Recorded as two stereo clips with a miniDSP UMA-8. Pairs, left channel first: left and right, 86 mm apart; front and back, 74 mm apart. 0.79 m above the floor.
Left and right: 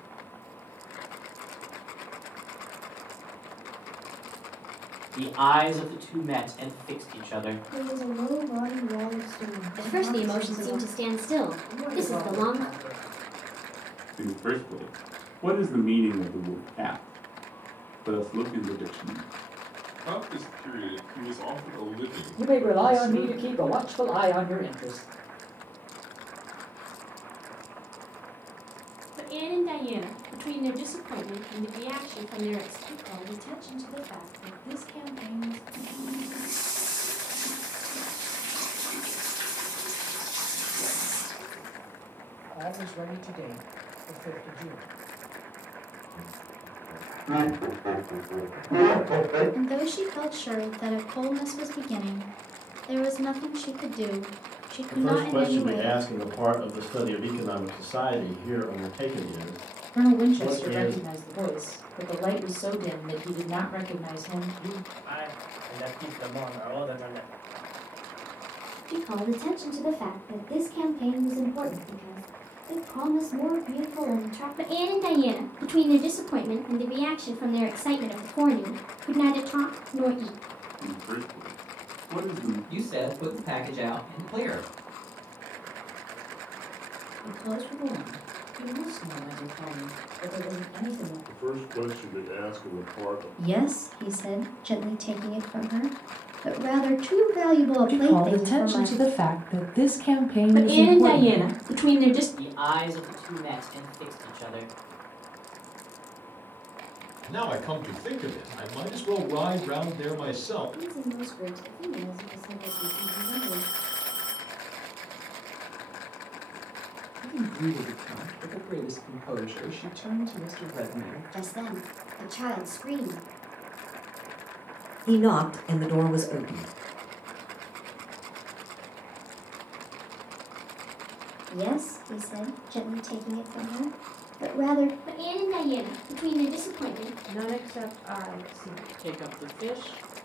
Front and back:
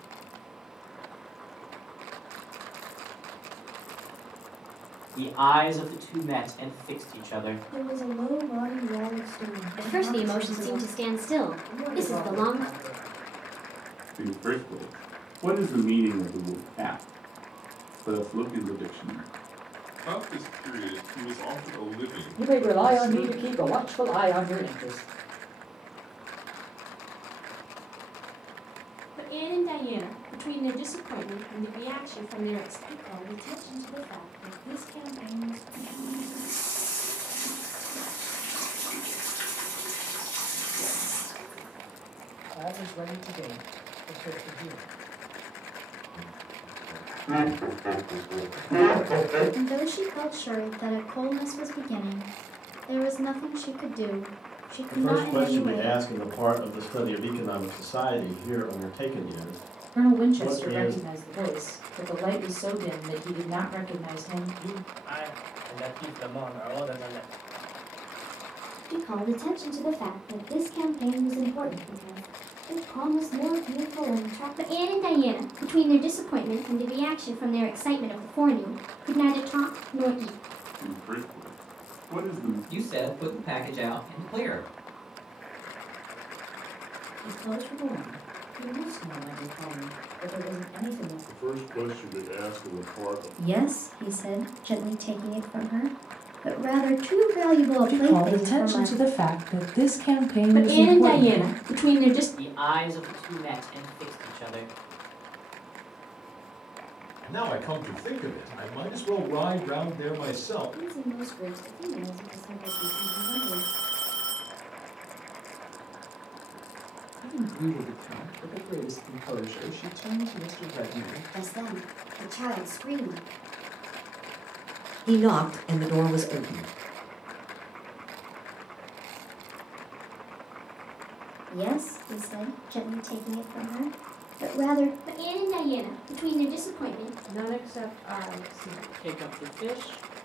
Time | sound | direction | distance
5.2 | a man speaking | 20° right | 1.7 m
7.7 | a woman speaking | 80° right | 2.5 m
9.8 | a woman speaking | 85° right | 1.1 m
11.7 | a man speaking | 45° right | 1.6 m
14.2 | a man speaking | 170° right | 0.8 m
20.1 | a man speaking | 65° right | 1.6 m
22.4 | a man speaking | 95° right | 1.2 m
29.2 | a woman speaking | 25° right | 0.7 m
32.9 | a woman speaking | 15° left | 1.1 m
35.7 | a running tap | 65° right | 1.9 m
42.5 | a man speaking | 75° right | 2.5 m
46.1 | laughter | 100° right | 1.7 m
49.5 | a woman speaking | 10° left | 0.8 m
54.9 | a man speaking | 25° right | 2.0 m
60.0 | a woman speaking | 150° left | 1.0 m
64.6 | a man speaking | 75° right | 2.5 m
68.9 | a woman speaking | 30° right | 1.3 m
74.6 | a woman speaking | 125° right | 0.7 m
80.8 | a man speaking | 120° right | 1.1 m
82.7 | a man speaking | 60° right | 2 m
87.2 | a woman speaking | 60° right | 1.5 m
91.3 | a man speaking | 90° right | 1.9 m
93.4 | a woman speaking | 155° right | 0.7 m
97.9 | a woman speaking | 35° left | 0.7 m
100.5 | a woman speaking | 35° right | 1.3 m
102.4 | a man speaking | 75° right | 1.6 m
107.2 | a man speaking | straight ahead | 1.4 m
110.8 | a woman speaking | 95° right | 1.6 m
112.6 | a phone ringing | 100° right | 1.5 m
117.2 | a woman speaking | 15° right | 1.2 m
121.3 | a woman speaking | 170° right | 1.0 m
125.1 | a woman speaking | 105° left | 0.6 m
131.5 | a woman speaking | 60° right | 1.6 m
135.1 | a woman speaking | 55° right | 1.9 m
137.3 | a woman speaking | 20° left | 0.7 m
139.0 | a woman speaking | 85° right | 1.2 m